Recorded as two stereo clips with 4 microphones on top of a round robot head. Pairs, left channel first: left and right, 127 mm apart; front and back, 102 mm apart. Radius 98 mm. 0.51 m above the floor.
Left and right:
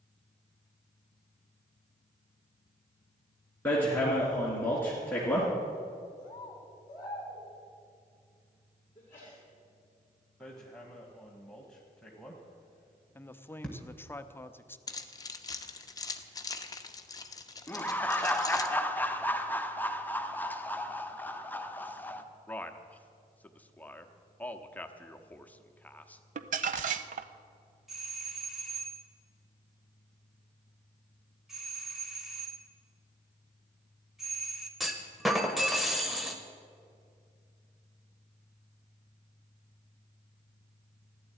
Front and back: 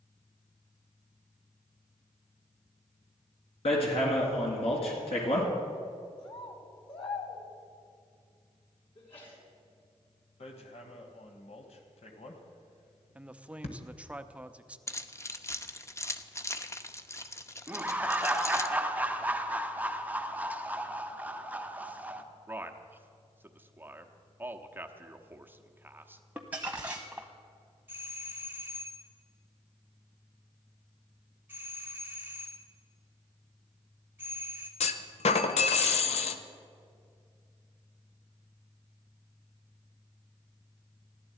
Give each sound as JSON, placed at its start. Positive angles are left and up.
{"t": 3.6, "sound": "hammering", "azimuth_deg": 10, "distance_m": 3.0}
{"t": 6.2, "sound": "a bird", "azimuth_deg": 25, "distance_m": 2.0}
{"t": 8.9, "sound": "a sneeze", "azimuth_deg": 20, "distance_m": 7.5}
{"t": 10.4, "sound": "hammering", "azimuth_deg": 5, "distance_m": 1.7}
{"t": 13.2, "sound": "a man speaking", "azimuth_deg": 125, "distance_m": 0.7}
{"t": 14.9, "sound": "keys jangling", "azimuth_deg": 45, "distance_m": 0.9}
{"t": 17.7, "sound": "laughter", "azimuth_deg": 135, "distance_m": 1.2}
{"t": 22.5, "sound": "a man speaking", "azimuth_deg": 145, "distance_m": 1.1}
{"t": 26.4, "sound": "crumpling", "azimuth_deg": -100, "distance_m": 0.6}
{"t": 27.9, "sound": "a doorbell", "azimuth_deg": -170, "distance_m": 1.7}
{"t": 34.8, "sound": "a clunk", "azimuth_deg": 0, "distance_m": 0.9}